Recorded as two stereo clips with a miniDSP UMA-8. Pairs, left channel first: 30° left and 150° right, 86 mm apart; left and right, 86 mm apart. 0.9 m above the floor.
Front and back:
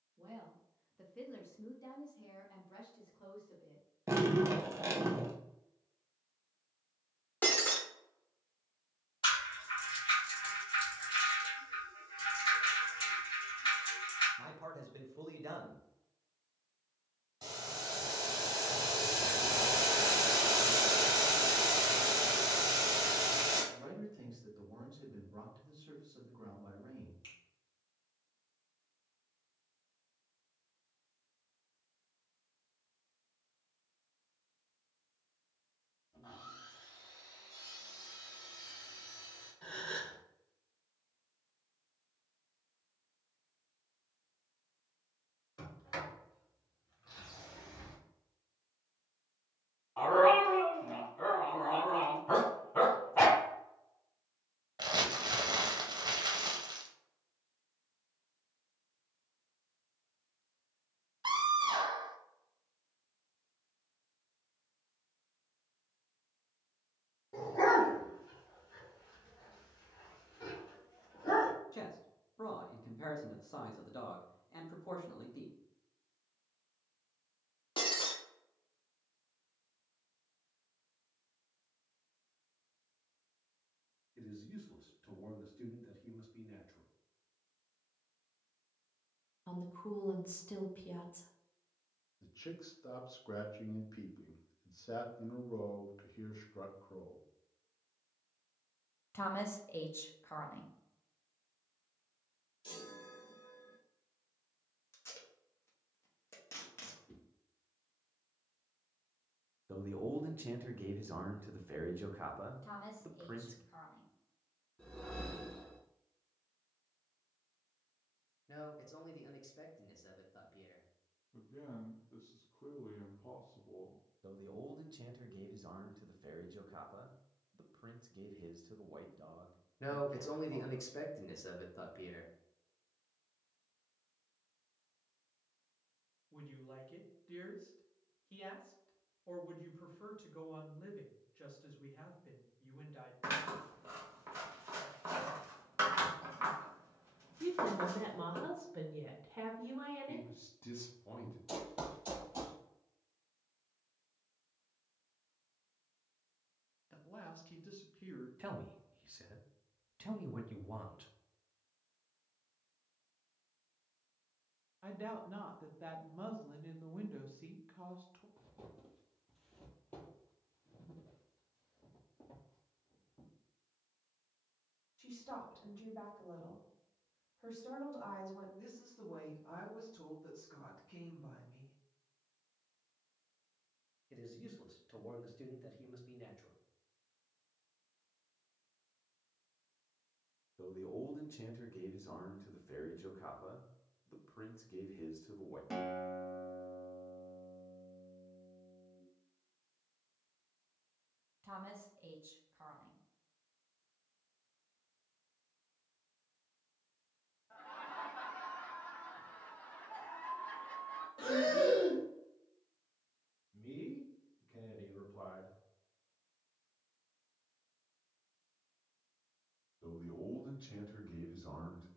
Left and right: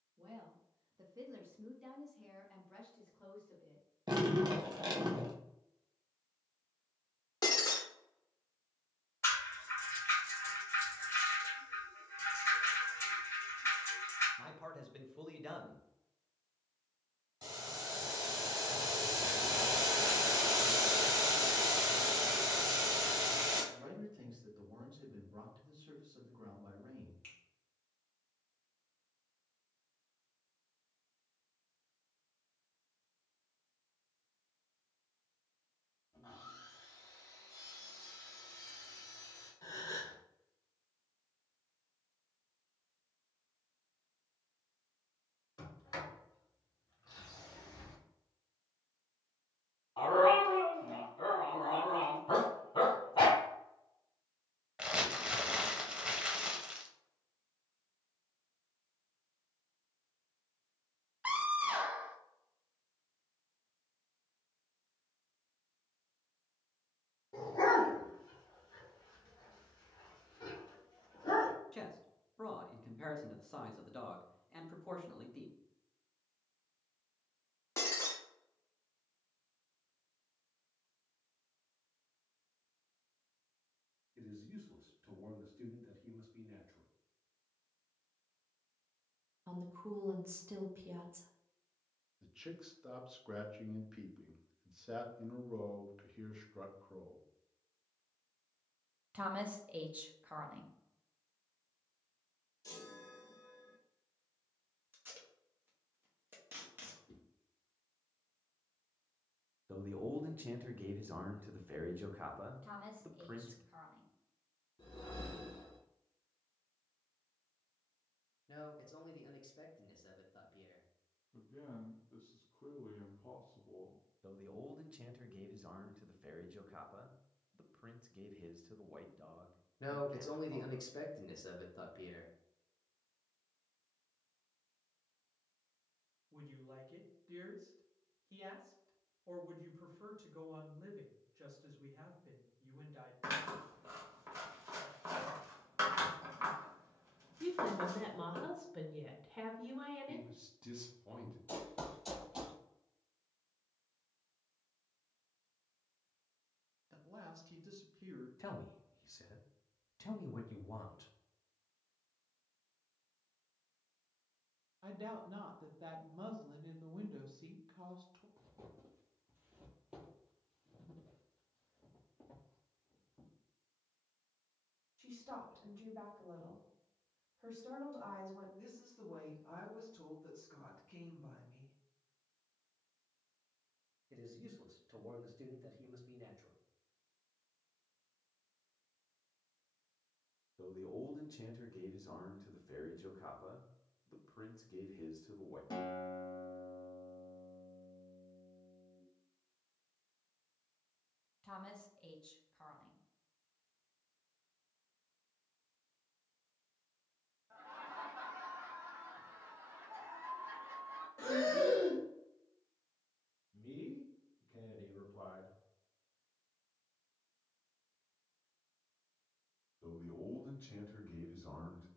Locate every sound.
0.2 s a woman speaking: 105° right, 0.9 m; by 3.8 s 25° left, 1.9 m
4.1 s dripping: 105° right, 0.7 m
7.4 s breaking glass: 90° left, 0.6 m
9.2 s a rattle: 30° left, 2.0 m
14.4 s a man speaking: 170° right, 0.6 m
17.4 s boiling: 120° right, 1.3 m
23.7 s a man speaking: 120° right, 1.0 m
27.2 s a finger snap: 20° left, 1.3 m
36.1 s sawing: 45° left, 1.2 m
39.6 s a gasp: 100° left, 0.7 m
45.6 s a sliding door: 55° left, 1.7 m
50.0 s a dog barking: 90° left, 1.5 m
54.8 s crumpling: 165° right, 0.5 m
61.2 s a scream: 160° right, 0.5 m
67.3 s a dog barking: 60° left, 1.2 m
71.7 s a man speaking: 10° left, 0.7 m
77.8 s breaking glass: 30° left, 0.7 m
84.2 s a man speaking: 30° right, 2.0 m
89.5 s a woman speaking: 35° right, 0.8 m
92.2 s a man speaking: 5° right, 0.7 m
99.1 s a woman speaking: 20° right, 0.6 m
102.6 s a chime: 40° left, 1.5 m
104.9 s tape being pulled: 25° right, 0.7 m
107.1 s a whoosh: 100° left, 0.6 m
109.7 s a man speaking: 125° right, 0.5 m
112.6 s a woman speaking: 20° right, 1.2 m
114.8 s a whoosh: 105° left, 1.0 m
118.5 s a man speaking: 70° left, 0.7 m
121.3 s a man speaking: 45° left, 0.6 m
124.2 s a man speaking: 165° right, 0.5 m
129.8 s a man speaking: 70° left, 0.7 m
136.3 s a woman speaking: 45° right, 1.1 m
143.2 s scissors: 115° right, 1.0 m
147.4 s a woman speaking: 155° right, 0.6 m
150.1 s a man speaking: 20° right, 0.7 m
151.5 s running footsteps: 125° left, 0.9 m; by 152.6 s 145° right, 1.0 m
156.9 s a man speaking: 40° right, 0.7 m
158.4 s a man speaking: 135° left, 0.6 m
164.8 s a woman speaking: 85° right, 0.6 m
168.4 s footsteps: 95° right, 1.2 m; by 173.3 s 30° left, 2 m
175.0 s a woman speaking: 35° right, 1.7 m
178.6 s a woman speaking: 30° left, 1.2 m
184.1 s a man speaking: 55° right, 0.9 m
190.6 s a man speaking: 75° left, 0.8 m
195.7 s a guitar: 120° left, 0.6 m
201.4 s a woman speaking: 165° left, 0.7 m
207.5 s laughter: 35° right, 0.8 m
211.2 s breathing: 35° left, 1.4 m
213.5 s a man speaking: 85° left, 1.6 m
219.8 s a man speaking: 25° left, 2.0 m